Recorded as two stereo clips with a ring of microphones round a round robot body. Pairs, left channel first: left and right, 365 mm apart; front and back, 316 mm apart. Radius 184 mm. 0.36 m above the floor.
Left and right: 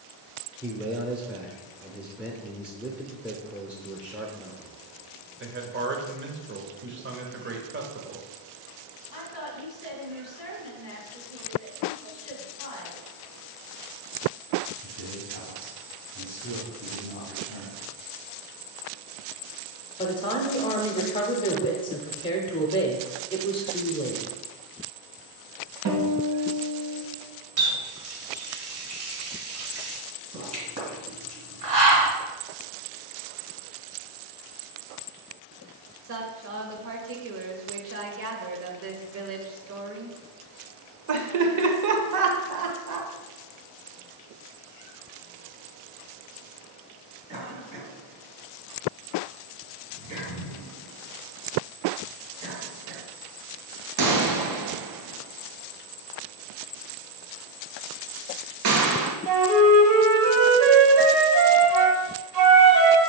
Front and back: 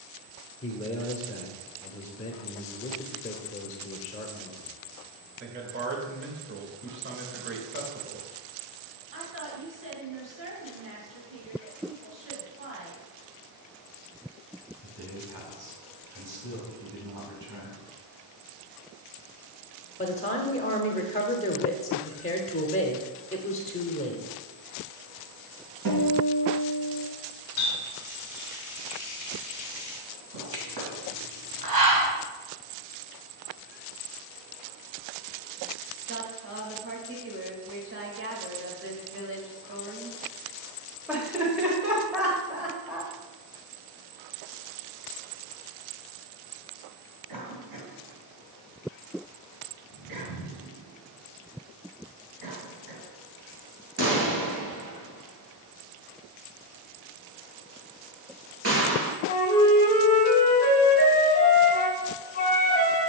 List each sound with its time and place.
0.6 s a man speaking: 10° right, 0.8 m
5.4 s a man speaking: 140° right, 1.1 m
9.1 s a woman speaking: 140° left, 3 m
14.8 s a man speaking: 150° left, 3 m
20.0 s a woman speaking: 35° left, 0.8 m
25.9 s a guitar: 135° right, 1.9 m
27.6 s a running tap: 45° right, 1.3 m
30.3 s a pop: 165° right, 3 m
36.0 s a woman speaking: 135° right, 1.2 m
41.1 s laughter: 95° right, 1.2 m
47.3 s a cough: 165° right, 3 m
54.0 s a pop: 125° right, 1.7 m
59.3 s a flute: 65° right, 1.6 m